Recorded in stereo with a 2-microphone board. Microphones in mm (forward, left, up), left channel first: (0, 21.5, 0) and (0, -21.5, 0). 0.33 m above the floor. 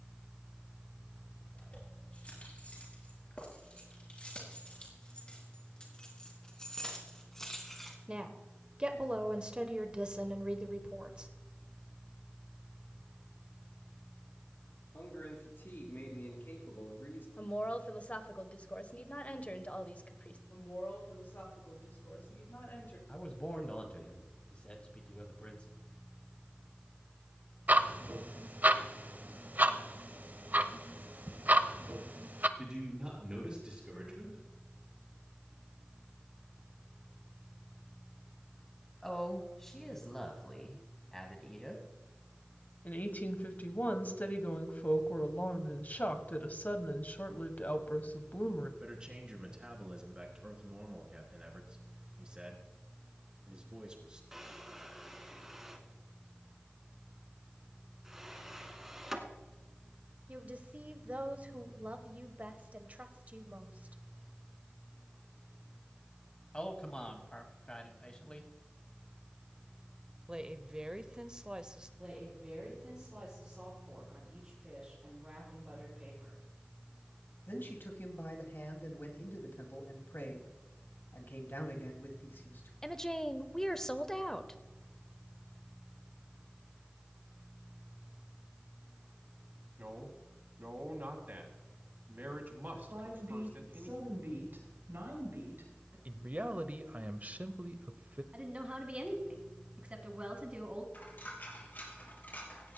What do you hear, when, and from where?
1.5 s keys jangling: 30° left (ahead or behind), 6 m; by 8.0 s 5° left (ahead or behind), 2.5 m
8.1 s a woman speaking: 25° right (ahead or behind), 1.2 m
14.9 s a man speaking: 55° left (ahead or behind), 5.5 m
17.4 s a woman speaking: 35° left (ahead or behind), 1.3 m
20.5 s a woman speaking: 50° left (ahead or behind), 6 m
23.1 s a man speaking: 30° left (ahead or behind), 1.6 m
27.7 s ticking: 45° right (ahead or behind), 0.8 m
32.6 s a man speaking: 25° right (ahead or behind), 5.5 m
39.0 s a woman speaking: 5° left (ahead or behind), 2 m
42.9 s a woman speaking: 40° left (ahead or behind), 1.6 m
48.8 s a man speaking: 20° right (ahead or behind), 3.5 m
54.3 s a drawer: 10° right (ahead or behind), 1.5 m
60.3 s a woman speaking: 35° right (ahead or behind), 1.4 m
66.5 s a man speaking: 20° left (ahead or behind), 2 m
70.3 s a woman speaking: 20° right (ahead or behind), 0.9 m
72.0 s a woman speaking: 15° right (ahead or behind), 8 m
77.5 s a man speaking: 55° left (ahead or behind), 2.5 m
82.8 s a woman speaking: 15° left (ahead or behind), 0.9 m
89.8 s a man speaking: 45° right (ahead or behind), 2.5 m
92.9 s a woman speaking: 60° right (ahead or behind), 7 m
96.0 s a man speaking: 40° right (ahead or behind), 1.0 m
98.3 s a woman speaking: 30° right (ahead or behind), 3 m
100.9 s a dropped coin: 50° left (ahead or behind), 4 m